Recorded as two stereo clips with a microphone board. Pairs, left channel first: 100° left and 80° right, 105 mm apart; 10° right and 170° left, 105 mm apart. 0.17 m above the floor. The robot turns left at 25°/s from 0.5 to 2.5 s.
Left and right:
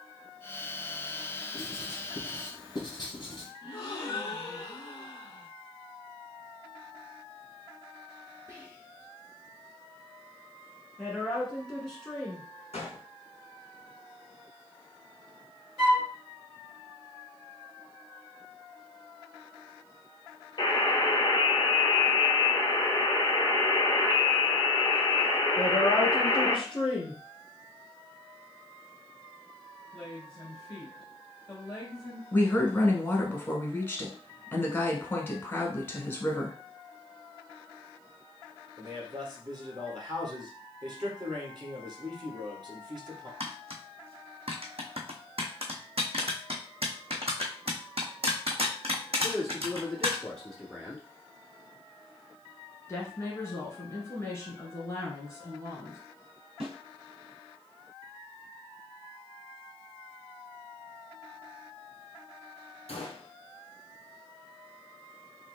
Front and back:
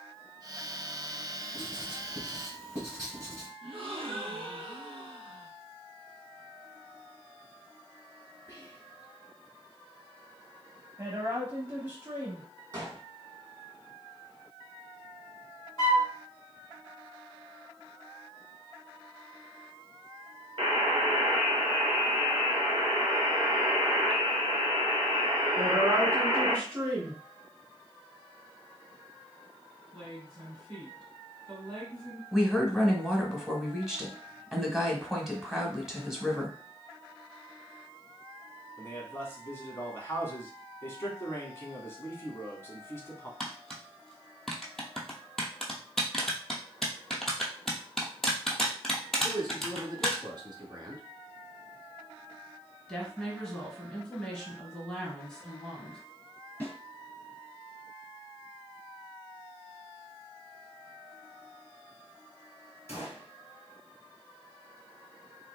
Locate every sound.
1.5 s writing: 145° left, 1.6 m; by 3.5 s 120° left, 1.6 m
3.6 s a gasp: 150° left, 1.3 m
8.5 s whispering: 50° right, 1.2 m
11.0 s a woman speaking: straight behind, 1.1 m
12.7 s a gunshot: 115° left, 1.6 m
15.8 s a flute: 60° right, 2 m
20.6 s a buzzer: 135° left, 1.1 m
25.6 s a woman speaking: 120° left, 2.5 m
29.9 s a woman speaking: 135° left, 2.5 m
32.3 s a woman speaking: 90° left, 1.0 m
38.8 s a man speaking: 70° right, 1.5 m
43.4 s tapping: 95° right, 1.0 m
49.2 s a man speaking: straight behind, 1.3 m
52.9 s a woman speaking: 80° left, 1.6 m
56.6 s a snare drum: 80° right, 2.5 m
62.9 s a gunshot: 105° left, 1.3 m